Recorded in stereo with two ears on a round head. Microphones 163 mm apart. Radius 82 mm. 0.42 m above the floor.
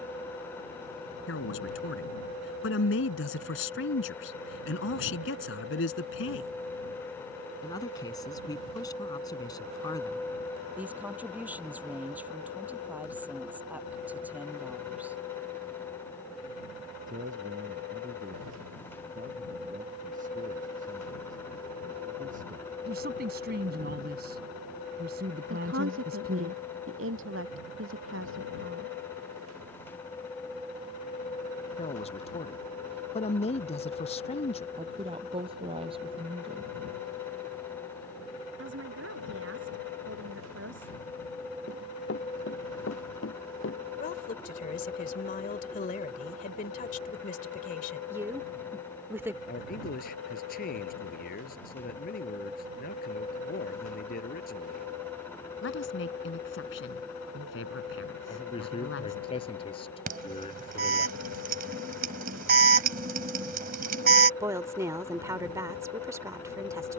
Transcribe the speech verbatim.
Carol was retorting. But a maid does it for strangers, and all she gets out of it is the pay. In other cases, we push our observation farther. These contributions range from twenty-five cents up to ten dollars. Tales ran at other days. Fred had been left from stores Sundays. Instead, there's something strange in all this, pursued the planter. And consequently, the intellect is a passive power. Carol was retorting. But a maid does it for strangers. I put out both her eyes with a needle. How's my girl? He asked, holding her close. Ralph looked at her as if his mild hilarity had been touched with mystification. You? With a... Our English has changed with the years, so that many words now connote more than they did originally. Let us make an exception in favor of parents. I have received my pleasantest word for the life. Boiled snails and powdered bats were prescribed for intestinal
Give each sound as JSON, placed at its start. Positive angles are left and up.
{"t": 1.3, "sound": "a man speaking", "side_deg": 75}
{"t": 7.6, "sound": "a man speaking", "side_deg": 20}
{"t": 10.8, "sound": "a woman speaking", "side_deg": -10}
{"t": 17.1, "sound": "a man speaking", "side_deg": -45}
{"t": 22.9, "sound": "a woman speaking", "side_deg": -55}
{"t": 25.5, "sound": "a woman speaking", "side_deg": -75}
{"t": 31.8, "sound": "a man speaking", "side_deg": 35}
{"t": 34.8, "sound": "a woman speaking", "side_deg": -30}
{"t": 38.6, "sound": "a woman speaking", "side_deg": -80}
{"t": 41.7, "sound": "running footsteps", "side_deg": 70}
{"t": 44.0, "sound": "a woman speaking", "side_deg": 45}
{"t": 48.1, "sound": "a woman speaking", "side_deg": -15}
{"t": 49.5, "sound": "a man speaking", "side_deg": 55}
{"t": 55.6, "sound": "a woman speaking", "side_deg": 75}
{"t": 58.3, "sound": "a man speaking", "side_deg": 30}
{"t": 60.1, "sound": "an alarm", "side_deg": -55}
{"t": 64.4, "sound": "a woman speaking", "side_deg": -15}